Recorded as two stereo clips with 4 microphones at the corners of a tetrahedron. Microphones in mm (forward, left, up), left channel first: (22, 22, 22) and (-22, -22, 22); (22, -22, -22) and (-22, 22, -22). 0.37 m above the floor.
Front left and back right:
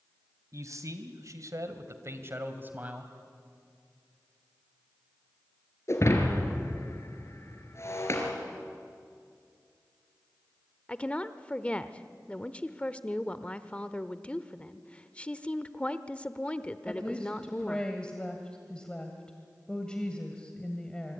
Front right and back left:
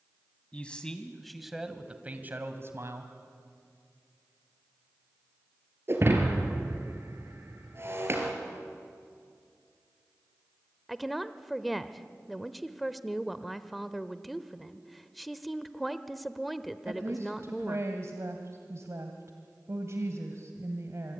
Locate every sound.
0.5 s a man speaking: 110° right, 2.5 m; by 3.1 s 160° left, 2.5 m
5.9 s breaking glass: 90° left, 3.5 m
10.9 s a woman speaking: 40° left, 0.9 m
16.9 s a woman speaking: 115° left, 2 m